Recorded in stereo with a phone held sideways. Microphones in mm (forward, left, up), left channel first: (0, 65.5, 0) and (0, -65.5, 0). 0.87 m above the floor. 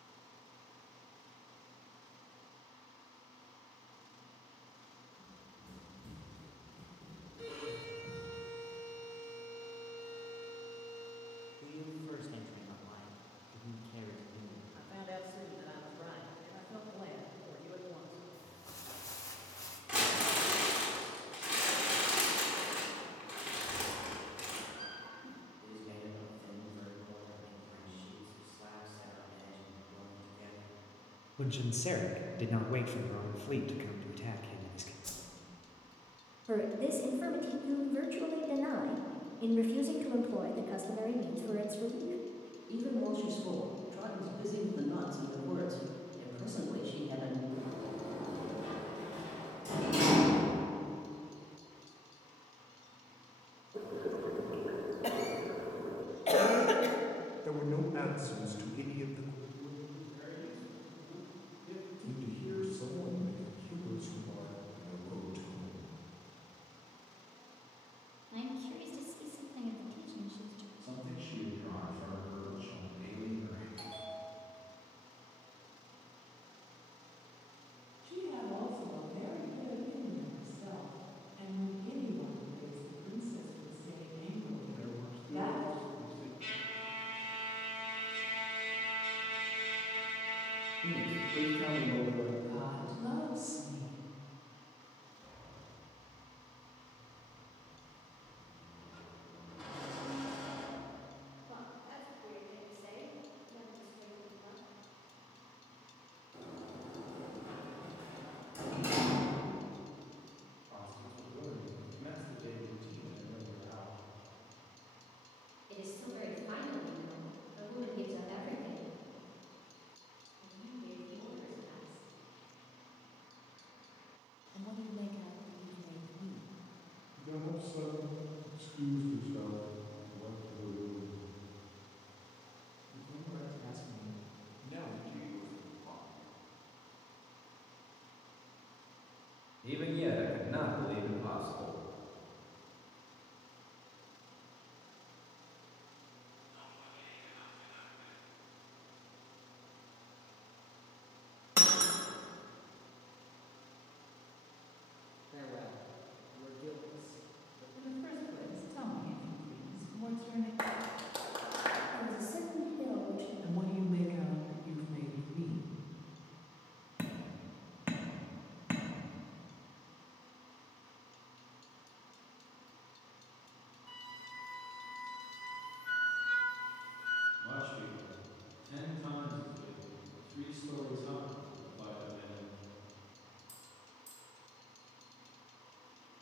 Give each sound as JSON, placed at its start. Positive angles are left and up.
{"t": 5.2, "sound": "running footsteps", "side_deg": -15, "distance_m": 1.7}
{"t": 7.4, "sound": "a violin", "side_deg": -25, "distance_m": 1.4}
{"t": 11.6, "sound": "a man speaking", "side_deg": 45, "distance_m": 0.6}
{"t": 14.7, "sound": "a man speaking", "side_deg": -15, "distance_m": 0.9}
{"t": 18.3, "sound": "crumpling", "side_deg": 25, "distance_m": 0.5}
{"t": 19.9, "sound": "crumpling", "side_deg": -10, "distance_m": 1.3}
{"t": 23.6, "sound": "a squeak", "side_deg": -70, "distance_m": 0.9}
{"t": 25.6, "sound": "a man speaking", "side_deg": -80, "distance_m": 2.0}
{"t": 31.4, "sound": "a man speaking", "side_deg": 55, "distance_m": 0.5}
{"t": 35.0, "sound": "a whoosh", "side_deg": 5, "distance_m": 0.8}
{"t": 36.5, "sound": "a woman speaking", "side_deg": -15, "distance_m": 0.6}
{"t": 42.7, "sound": "a woman speaking", "side_deg": -25, "distance_m": 1.2}
{"t": 47.5, "sound": "a sliding door", "side_deg": -65, "distance_m": 2.0}
{"t": 53.7, "sound": "boiling", "side_deg": -45, "distance_m": 0.7}
{"t": 55.0, "sound": "a cough", "side_deg": 55, "distance_m": 0.6}
{"t": 57.5, "sound": "a man speaking", "side_deg": 20, "distance_m": 0.8}
{"t": 59.4, "sound": "a man speaking", "side_deg": 30, "distance_m": 1.6}
{"t": 62.0, "sound": "a man speaking", "side_deg": 35, "distance_m": 0.8}
{"t": 68.3, "sound": "a woman speaking", "side_deg": -55, "distance_m": 0.9}
{"t": 70.8, "sound": "a man speaking", "side_deg": -65, "distance_m": 1.5}
{"t": 73.8, "sound": "a bell", "side_deg": -45, "distance_m": 0.6}
{"t": 78.0, "sound": "a woman speaking", "side_deg": -60, "distance_m": 2.0}
{"t": 84.7, "sound": "a man speaking", "side_deg": 5, "distance_m": 0.6}
{"t": 86.4, "sound": "a trumpet", "side_deg": -70, "distance_m": 1.8}
{"t": 90.8, "sound": "a man speaking", "side_deg": -20, "distance_m": 0.8}
{"t": 92.4, "sound": "a woman speaking", "side_deg": -25, "distance_m": 2.0}
{"t": 95.2, "sound": "a sliding door", "side_deg": 0, "distance_m": 1.0}
{"t": 101.5, "sound": "a woman speaking", "side_deg": -75, "distance_m": 2.0}
{"t": 106.3, "sound": "a sliding door", "side_deg": -20, "distance_m": 1.2}
{"t": 110.7, "sound": "a man speaking", "side_deg": -70, "distance_m": 2.0}
{"t": 115.7, "sound": "a woman speaking", "side_deg": -55, "distance_m": 2.0}
{"t": 120.4, "sound": "a woman speaking", "side_deg": -45, "distance_m": 2.0}
{"t": 124.5, "sound": "a woman speaking", "side_deg": 35, "distance_m": 0.5}
{"t": 127.2, "sound": "a man speaking", "side_deg": -65, "distance_m": 1.7}
{"t": 132.9, "sound": "a man speaking", "side_deg": -40, "distance_m": 1.2}
{"t": 134.6, "sound": "a woman speaking", "side_deg": 45, "distance_m": 1.0}
{"t": 139.6, "sound": "a man speaking", "side_deg": -15, "distance_m": 1.1}
{"t": 146.5, "sound": "whispering", "side_deg": -70, "distance_m": 2.0}
{"t": 151.6, "sound": "breaking glass", "side_deg": -20, "distance_m": 0.9}
{"t": 155.3, "sound": "a man speaking", "side_deg": -40, "distance_m": 0.8}
{"t": 157.8, "sound": "a woman speaking", "side_deg": 20, "distance_m": 1.2}
{"t": 160.6, "sound": "a clap", "side_deg": -40, "distance_m": 0.9}
{"t": 161.9, "sound": "a woman speaking", "side_deg": -15, "distance_m": 1.7}
{"t": 163.4, "sound": "a woman speaking", "side_deg": 10, "distance_m": 0.9}
{"t": 167.0, "sound": "hammering", "side_deg": -15, "distance_m": 0.6}
{"t": 173.9, "sound": "a flute", "side_deg": 0, "distance_m": 0.9}
{"t": 177.4, "sound": "a man speaking", "side_deg": -60, "distance_m": 1.5}
{"t": 183.5, "sound": "a bell", "side_deg": -70, "distance_m": 1.8}